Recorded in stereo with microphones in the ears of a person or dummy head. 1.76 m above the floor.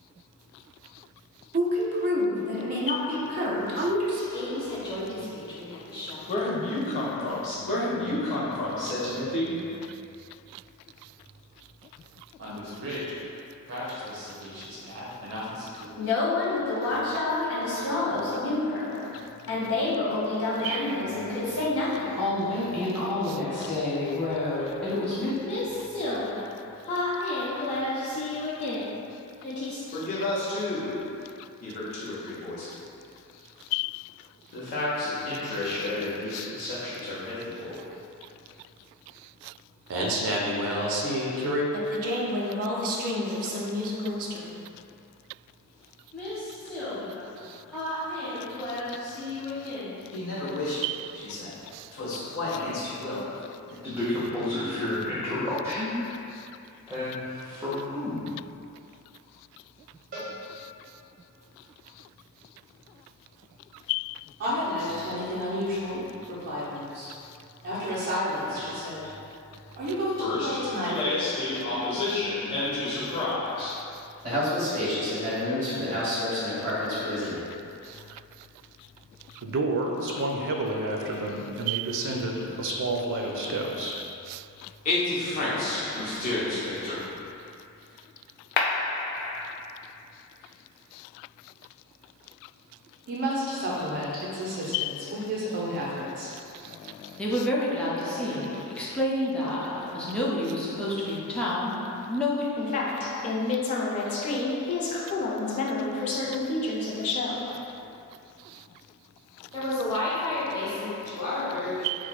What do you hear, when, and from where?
1.5 s a woman speaking: 40° right (ahead or behind), 0.6 m
4.3 s a woman speaking: 25° left (ahead or behind), 0.9 m
6.3 s a woman speaking: 40° left (ahead or behind), 1.1 m
7.7 s a woman speaking: 35° left (ahead or behind), 1.5 m
12.4 s a man speaking: 60° right (ahead or behind), 1.1 m
16.0 s a woman speaking: 70° left (ahead or behind), 1.6 m
22.2 s a woman speaking: 5° left (ahead or behind), 1.0 m
25.4 s a woman speaking: 30° left (ahead or behind), 0.7 m
29.9 s a man speaking: 45° left (ahead or behind), 1.0 m
34.5 s a man speaking: 40° left (ahead or behind), 0.6 m
39.9 s a man speaking: 65° right (ahead or behind), 0.7 m
41.7 s a woman speaking: 45° right (ahead or behind), 0.7 m
46.1 s a woman speaking: 5° left (ahead or behind), 1.0 m
50.1 s a man speaking: 75° left (ahead or behind), 1.6 m
53.8 s a man speaking: 15° right (ahead or behind), 0.6 m
60.1 s a cowbell: 35° right (ahead or behind), 0.7 m
64.4 s a woman speaking: 45° right (ahead or behind), 0.6 m
70.2 s a man speaking: 30° left (ahead or behind), 1.2 m
74.2 s a man speaking: 40° right (ahead or behind), 1.9 m
79.4 s a man speaking: 65° right (ahead or behind), 0.5 m
84.8 s a man speaking: 40° left (ahead or behind), 1.1 m
88.6 s a clap: 45° left (ahead or behind), 0.6 m
93.1 s a woman speaking: 40° right (ahead or behind), 0.5 m
97.2 s a woman speaking: 10° left (ahead or behind), 0.8 m
102.6 s a woman speaking: 40° left (ahead or behind), 0.5 m
109.5 s a woman speaking: 20° left (ahead or behind), 1.0 m
111.0 s a woman speaking: 40° left (ahead or behind), 1.2 m